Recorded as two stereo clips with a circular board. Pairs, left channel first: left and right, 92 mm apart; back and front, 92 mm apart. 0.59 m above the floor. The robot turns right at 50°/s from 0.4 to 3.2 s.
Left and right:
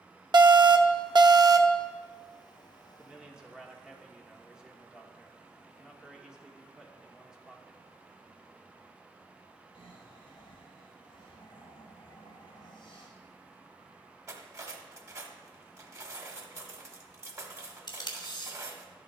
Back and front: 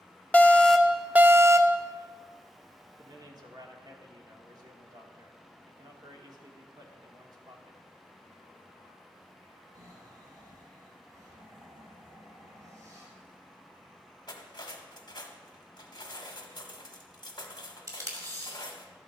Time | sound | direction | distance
0.3 | an alarm | 110° right | 0.7 m
3.0 | a man speaking | 20° right | 1.3 m
9.8 | snoring | 50° left | 2.5 m
14.3 | cutlery clinking | 145° right | 1.2 m
17.9 | tape being pulled | 50° left | 2 m